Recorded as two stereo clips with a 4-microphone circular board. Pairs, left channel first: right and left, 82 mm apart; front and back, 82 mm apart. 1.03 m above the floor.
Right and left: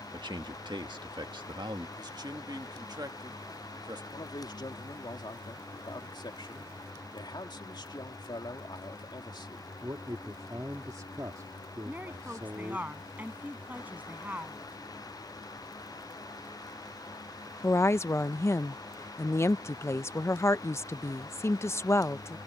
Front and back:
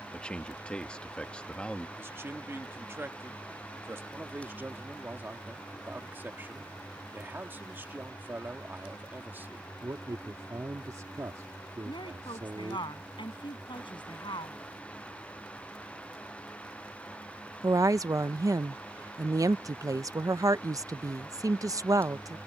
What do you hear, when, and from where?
0.1 s a man speaking: 75° left
2.0 s a man speaking: 120° left
4.1 s a man speaking: 115° right
9.8 s a man speaking: 130° left
11.8 s a woman speaking: 20° left
17.6 s a woman speaking: 140° right